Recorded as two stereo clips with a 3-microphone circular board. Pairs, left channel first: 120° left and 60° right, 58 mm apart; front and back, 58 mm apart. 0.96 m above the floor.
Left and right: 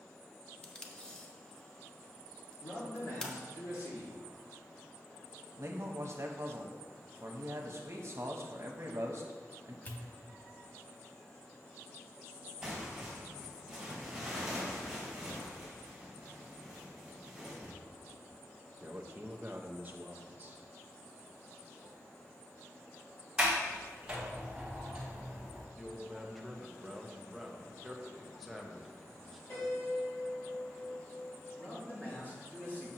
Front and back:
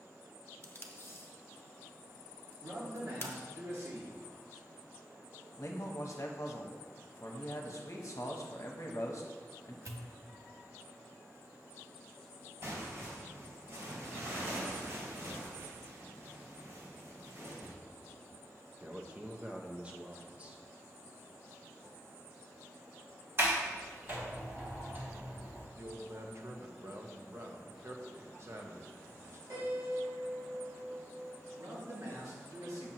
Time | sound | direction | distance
0.6 | tape being pulled | 45° left | 0.7 m
2.6 | a man speaking | 145° left | 1.6 m
5.6 | a man speaking | 25° right | 0.9 m
9.8 | a pop | 165° left | 0.6 m
12.6 | tearing paper | 145° right | 2.5 m
18.8 | a man speaking | 115° right | 0.6 m
23.4 | a sliding door | 135° right | 1.8 m
25.8 | a man speaking | 150° right | 0.8 m
29.5 | a piano | 155° left | 2 m
31.6 | a man speaking | 170° left | 2 m